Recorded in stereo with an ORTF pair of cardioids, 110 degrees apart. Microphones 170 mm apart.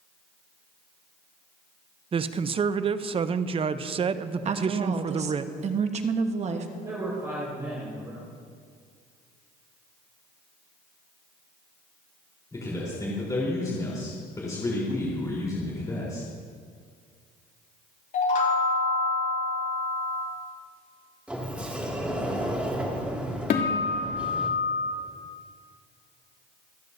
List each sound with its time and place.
2.1 s a woman speaking: 35° right, 0.7 m
4.5 s a woman speaking: 40° right, 1.2 m
6.8 s a man speaking: 20° right, 4.5 m
12.5 s a man speaking: 20° left, 4 m
18.1 s a chime: 50° left, 2.5 m
21.3 s a sliding door: 5° right, 2 m
23.5 s a guitar: 60° left, 3 m